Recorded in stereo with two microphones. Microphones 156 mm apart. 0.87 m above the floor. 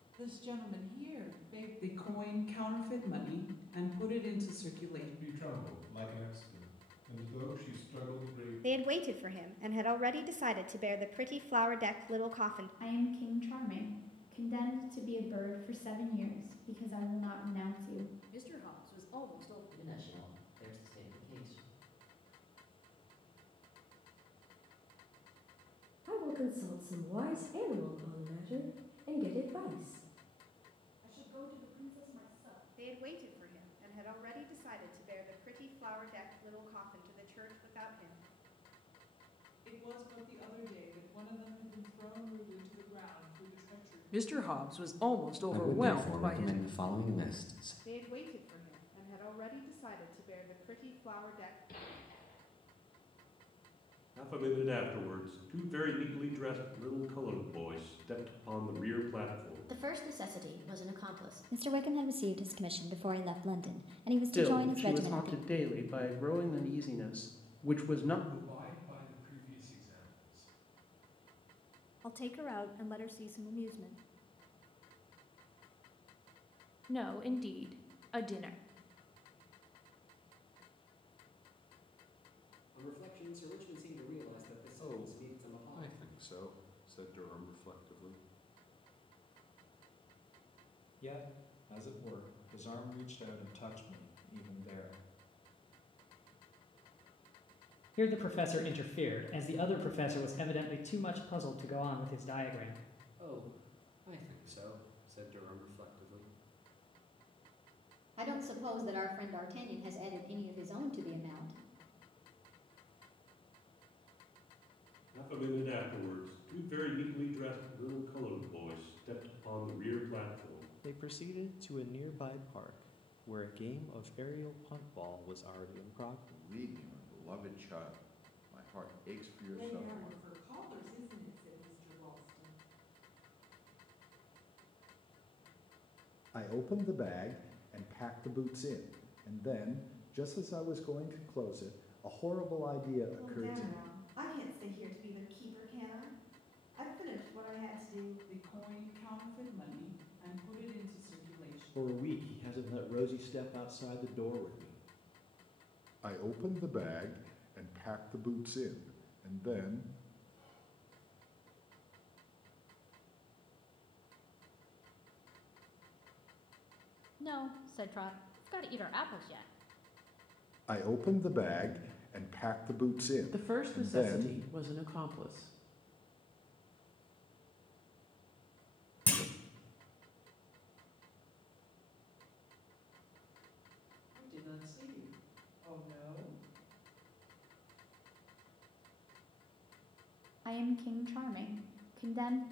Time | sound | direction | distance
0.2 | a woman speaking | 30° right (ahead or behind) | 1.5 m
1.8 | a woman speaking | 80° left | 1.8 m
5.2 | a man speaking | 80° left | 4 m
8.6 | a woman speaking | 55° right (ahead or behind) | 0.5 m
12.8 | a woman speaking | 55° left (ahead or behind) | 2.0 m
18.3 | a woman speaking | 65° left (ahead or behind) | 1.3 m
19.7 | a man speaking | 70° left (ahead or behind) | 3 m
26.1 | a woman speaking | 30° right (ahead or behind) | 1.1 m
31.0 | a woman speaking | 70° right (ahead or behind) | 2 m
32.8 | a woman speaking | 60° right (ahead or behind) | 1.3 m
39.6 | a woman speaking | 40° left (ahead or behind) | 3 m
44.1 | a woman speaking | 5° right (ahead or behind) | 0.8 m
45.5 | a man speaking | 30° left (ahead or behind) | 0.9 m
47.9 | a woman speaking | 35° left (ahead or behind) | 0.8 m
51.7 | a gunshot | 75° left (ahead or behind) | 2 m
54.2 | a man speaking | centre (ahead or behind) | 1.5 m
59.7 | a woman speaking | 25° right (ahead or behind) | 1.3 m
61.5 | a woman speaking | 35° right (ahead or behind) | 0.6 m
64.3 | a woman speaking | 10° left (ahead or behind) | 1.2 m
68.3 | a man speaking | 85° right | 4.5 m
72.0 | a woman speaking | 15° left (ahead or behind) | 0.6 m
76.9 | a woman speaking | centre (ahead or behind) | 0.8 m
82.7 | a man speaking | 70° left (ahead or behind) | 3.5 m
84.8 | a man speaking | 30° left (ahead or behind) | 1.1 m
91.0 | a man speaking | 50° left (ahead or behind) | 1.3 m
98.0 | a man speaking | 45° left (ahead or behind) | 0.8 m
103.2 | a man speaking | 45° right (ahead or behind) | 1.5 m
108.2 | a woman speaking | 40° right (ahead or behind) | 1.7 m
115.1 | a man speaking | 75° left (ahead or behind) | 3.5 m
120.8 | a man speaking | 40° left (ahead or behind) | 0.5 m
126.3 | a man speaking | 10° right (ahead or behind) | 1.1 m
129.5 | a woman speaking | 55° right (ahead or behind) | 3.5 m
136.3 | a man speaking | 15° left (ahead or behind) | 0.6 m
143.2 | a woman speaking | 40° right (ahead or behind) | 3 m
148.3 | a woman speaking | 10° left (ahead or behind) | 2.5 m
151.8 | a man speaking | 45° left (ahead or behind) | 0.7 m
156.0 | a man speaking | 10° right (ahead or behind) | 0.6 m
160.3 | whispering | 10° left (ahead or behind) | 5 m
167.2 | a woman speaking | 30° left (ahead or behind) | 0.6 m
170.7 | a man speaking | 15° left (ahead or behind) | 0.7 m
173.3 | a woman speaking | 15° right (ahead or behind) | 0.6 m
179.1 | a clunk | 10° left (ahead or behind) | 0.8 m
184.1 | a woman speaking | 30° right (ahead or behind) | 4.5 m
190.4 | a woman speaking | 25° right (ahead or behind) | 0.9 m